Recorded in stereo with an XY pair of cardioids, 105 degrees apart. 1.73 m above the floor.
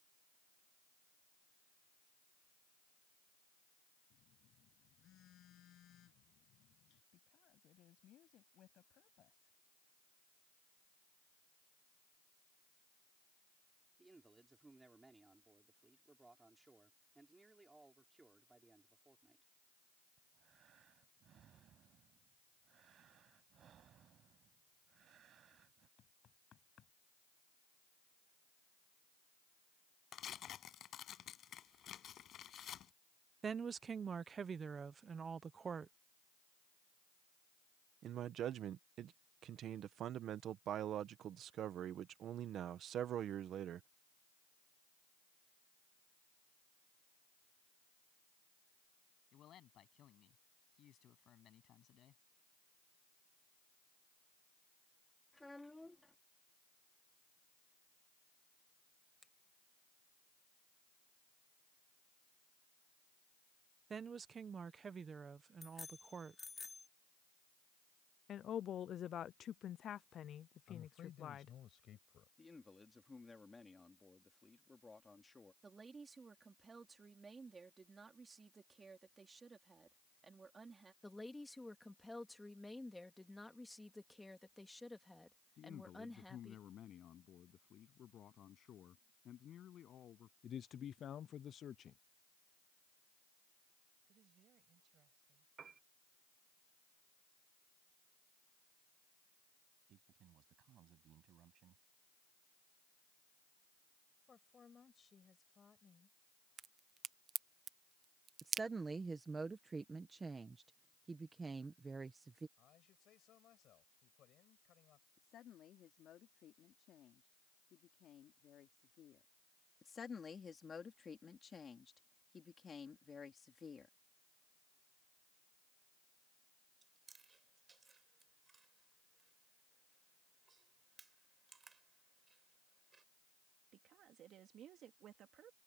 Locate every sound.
4.1 s a phone buzzing: 70° left
7.1 s a woman speaking: 70° left
14.0 s a man speaking: 20° right
20.2 s breathing: 60° right
26.0 s knocking: 55° left
30.1 s tearing paper: 60° left
33.4 s a woman speaking: 40° right
38.0 s a man speaking: 70° right
49.3 s a man speaking: 65° left
55.3 s a child speaking: 10° left
59.2 s a finger snap: 20° left
63.9 s a woman speaking: 40° right
65.6 s a bicycle bell: 20° left
68.3 s a woman speaking: 55° left
70.7 s a man speaking: 60° left
72.4 s a man speaking: 20° left
75.6 s a woman speaking: 30° right
81.0 s a woman speaking: 10° left
85.6 s a man speaking: 60° left
90.4 s a man speaking: 55° left
94.1 s a woman speaking: 60° right
95.6 s a piano: 40° right
99.9 s a man speaking: 70° right
104.3 s a woman speaking: 35° left
106.6 s a crack: 45° right
108.4 s a woman speaking: 30° right
112.6 s a man speaking: 70° left
115.2 s a woman speaking: 70° left
119.8 s a woman speaking: 35° left
126.8 s chewing: 35° right
133.7 s a woman speaking: 70° right